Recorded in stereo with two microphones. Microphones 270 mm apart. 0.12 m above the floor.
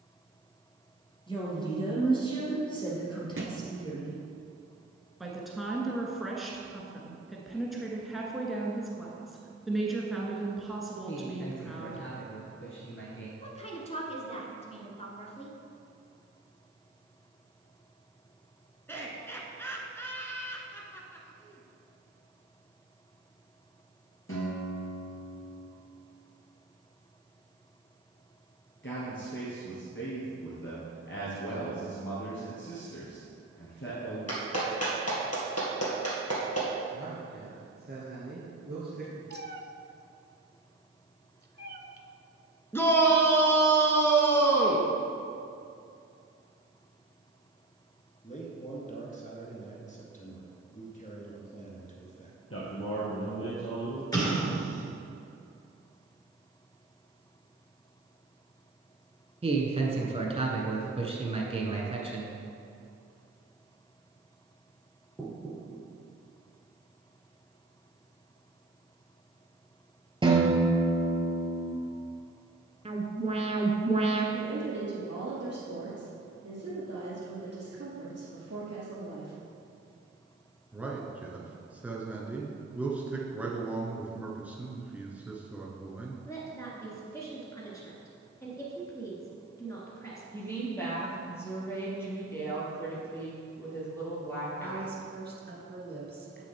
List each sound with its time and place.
1.3 s a woman speaking: 20° left (ahead or behind), 2.5 m
3.4 s a thud: 55° right (ahead or behind), 1.0 m
5.2 s a woman speaking: centre (ahead or behind), 1.3 m
11.1 s a man speaking: 50° left (ahead or behind), 1.5 m
13.4 s a woman speaking: 25° left (ahead or behind), 1.2 m
18.9 s laughter: 10° left (ahead or behind), 1.1 m
24.3 s a guitar: 50° left (ahead or behind), 2.5 m
28.8 s a man speaking: 45° left (ahead or behind), 2 m
34.3 s a clap: 65° left (ahead or behind), 1.9 m
36.9 s a man speaking: 35° right (ahead or behind), 1.8 m
39.3 s a cat meowing: 40° right (ahead or behind), 0.5 m
42.7 s a shout: 10° left (ahead or behind), 1.2 m
48.2 s a man speaking: 25° left (ahead or behind), 1.6 m
52.5 s a man speaking: 55° left (ahead or behind), 1.8 m
54.1 s an explosion: 15° left (ahead or behind), 1.9 m
59.4 s a man speaking: 20° right (ahead or behind), 1.1 m
65.2 s knocking: centre (ahead or behind), 1.3 m
70.2 s a guitar: 20° right (ahead or behind), 1.2 m
72.8 s an alarm: 25° right (ahead or behind), 0.8 m
74.3 s a woman speaking: 65° right (ahead or behind), 2.5 m
80.7 s a man speaking: 5° right (ahead or behind), 1.2 m
86.2 s a woman speaking: 10° left (ahead or behind), 1.6 m
90.3 s a woman speaking: 10° left (ahead or behind), 2.5 m
94.6 s a woman speaking: 40° right (ahead or behind), 1.6 m